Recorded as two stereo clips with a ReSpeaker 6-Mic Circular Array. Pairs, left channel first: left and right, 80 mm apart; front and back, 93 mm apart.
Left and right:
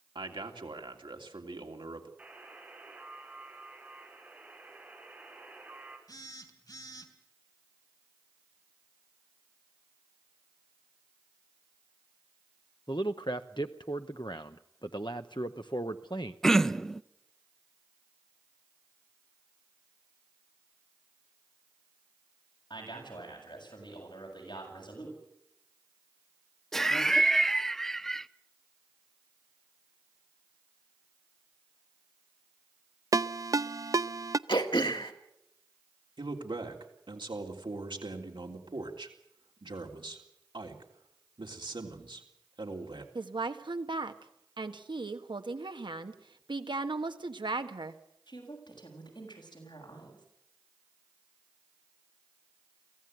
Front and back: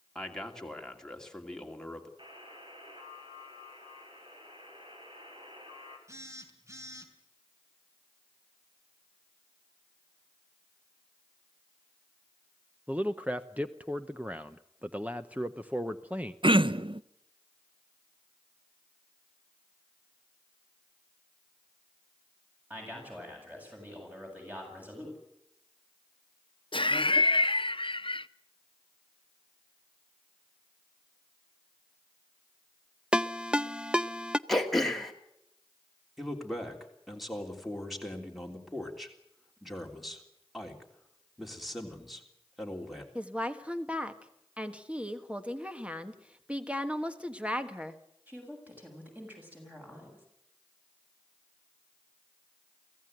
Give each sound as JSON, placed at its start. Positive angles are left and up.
{"t": 0.1, "sound": "a man speaking", "azimuth_deg": -85, "distance_m": 2.5}
{"t": 2.2, "sound": "a buzzer", "azimuth_deg": -160, "distance_m": 5.0}
{"t": 6.1, "sound": "a phone buzzing", "azimuth_deg": 125, "distance_m": 3.0}
{"t": 12.9, "sound": "a man speaking", "azimuth_deg": 105, "distance_m": 0.7}
{"t": 16.4, "sound": "throat clearing", "azimuth_deg": 175, "distance_m": 0.5}
{"t": 22.7, "sound": "a man speaking", "azimuth_deg": 105, "distance_m": 8.0}
{"t": 26.7, "sound": "laughter", "azimuth_deg": 5, "distance_m": 0.7}
{"t": 33.1, "sound": "a ringtone", "azimuth_deg": -105, "distance_m": 0.5}
{"t": 34.5, "sound": "throat clearing", "azimuth_deg": 85, "distance_m": 2.0}
{"t": 36.2, "sound": "a man speaking", "azimuth_deg": -90, "distance_m": 3.5}
{"t": 43.1, "sound": "a woman speaking", "azimuth_deg": -105, "distance_m": 1.6}
{"t": 48.3, "sound": "a woman speaking", "azimuth_deg": 110, "distance_m": 7.5}